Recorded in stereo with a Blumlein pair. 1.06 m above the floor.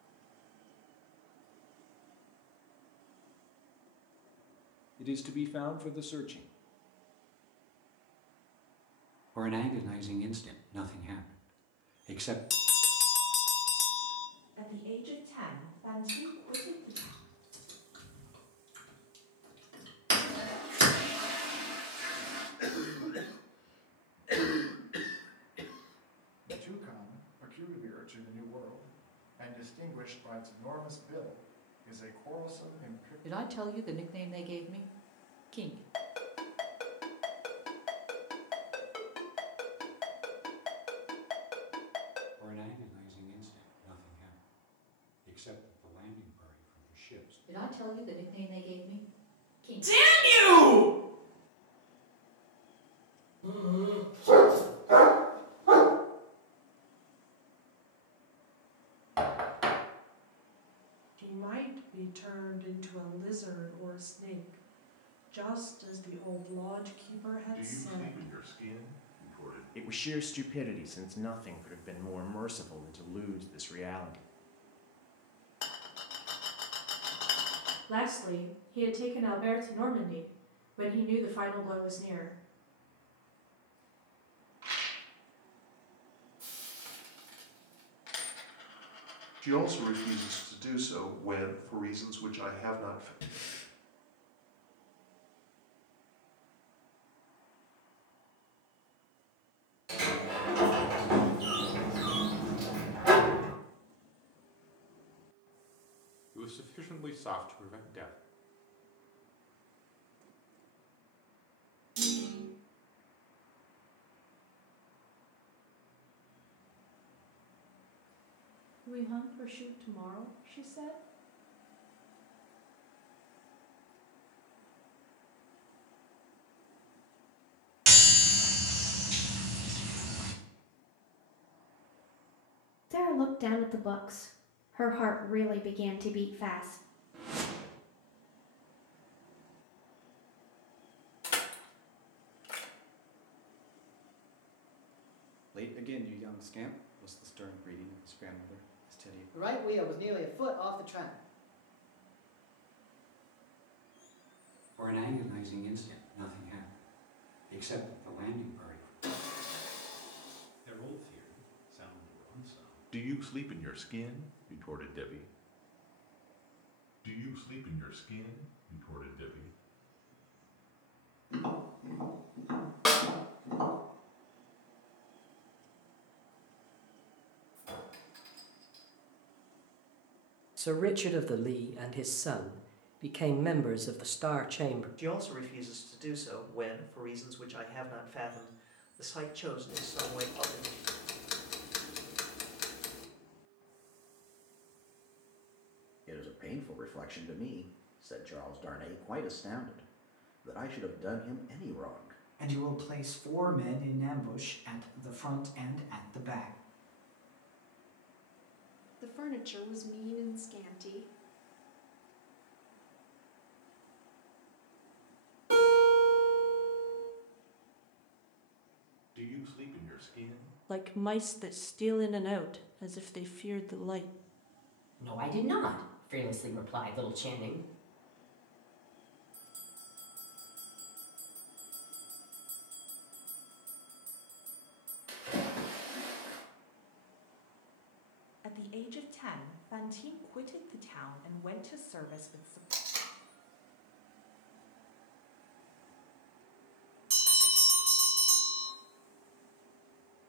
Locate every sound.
5.0 s a man speaking: 30° left, 0.7 m
9.3 s a man speaking: 20° right, 0.8 m
12.5 s a bell: 30° left, 0.6 m
14.6 s a woman speaking: 70° right, 2.5 m
16.1 s chewing: 65° right, 2.0 m
20.2 s a toilet flushing: 40° right, 1.6 m
22.6 s a cough: 50° left, 1.2 m
26.5 s a man speaking: 50° right, 2 m
33.2 s a woman speaking: 20° right, 0.8 m
35.9 s a ringtone: 30° left, 1.1 m
42.4 s a man speaking: 50° right, 1.8 m
47.5 s a woman speaking: 55° right, 2 m
49.8 s a shout: 65° right, 0.7 m
53.4 s a dog barking: 65° right, 2.5 m
59.2 s knocking: 30° right, 1.6 m
61.2 s a woman speaking: 55° right, 1.2 m
67.5 s a man speaking: 65° right, 2 m
69.8 s a man speaking: 15° left, 0.6 m
75.6 s a rattle: 50° left, 0.5 m
77.9 s a woman speaking: 65° right, 1.3 m
84.6 s a rattle: 60° right, 0.9 m
86.4 s frying: 55° right, 2 m
88.1 s a dropped coin: 50° left, 1.3 m
89.4 s a man speaking: 50° right, 1.1 m
93.2 s breathing: 60° left, 0.7 m
99.9 s a sliding door: 40° right, 1.4 m
106.3 s a man speaking: 10° left, 0.8 m
112.0 s a clunk: 40° right, 0.6 m
118.9 s a woman speaking: 35° right, 0.7 m
127.9 s a chime: 35° right, 1.7 m
132.9 s a woman speaking: 45° left, 0.6 m
137.1 s a whoosh: 25° right, 0.8 m
141.2 s crushing: 65° left, 1.0 m
145.5 s a man speaking: 40° right, 0.8 m
149.3 s a man speaking: 60° left, 0.8 m
154.8 s a man speaking: 65° right, 2 m
159.0 s sawing: 65° left, 0.9 m
160.7 s a man speaking: 50° right, 2 m
162.9 s a man speaking: straight ahead, 0.7 m
167.0 s a man speaking: 65° left, 1.5 m
171.3 s tapping: 60° right, 2 m
172.8 s a snare drum: 5° left, 1.0 m
177.6 s a clink: 50° right, 2 m
180.6 s a man speaking: 30° right, 0.6 m
185.0 s a man speaking: 15° right, 1.1 m
189.7 s ticking: 40° left, 0.6 m
196.1 s a man speaking: 5° left, 0.6 m
202.4 s a man speaking: 45° right, 2.5 m
209.0 s a woman speaking: 45° left, 0.8 m
215.5 s a guitar: 65° right, 1.8 m
219.2 s a man speaking: 50° right, 1.6 m
220.7 s a woman speaking: 5° left, 0.5 m
225.0 s a woman speaking: 45° right, 1.9 m
229.3 s a bell: 60° right, 1.7 m
235.1 s a splash: 55° right, 1.8 m
238.4 s a woman speaking: 55° left, 0.5 m
242.7 s tape being pulled: 60° right, 0.7 m
247.1 s a bell: 50° right, 1.8 m